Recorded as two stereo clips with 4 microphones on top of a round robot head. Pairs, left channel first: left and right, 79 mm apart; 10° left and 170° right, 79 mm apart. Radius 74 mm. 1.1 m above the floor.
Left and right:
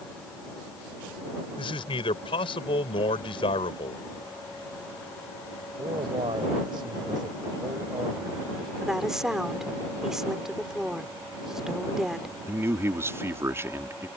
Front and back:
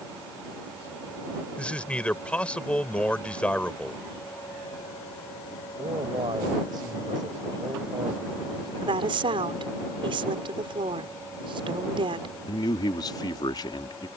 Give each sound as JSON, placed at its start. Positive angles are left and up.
{"t": 1.6, "sound": "a man speaking", "azimuth_deg": 85}
{"t": 5.8, "sound": "a man speaking", "azimuth_deg": -130}
{"t": 8.8, "sound": "a woman speaking", "azimuth_deg": -175}
{"t": 12.5, "sound": "a man speaking", "azimuth_deg": -30}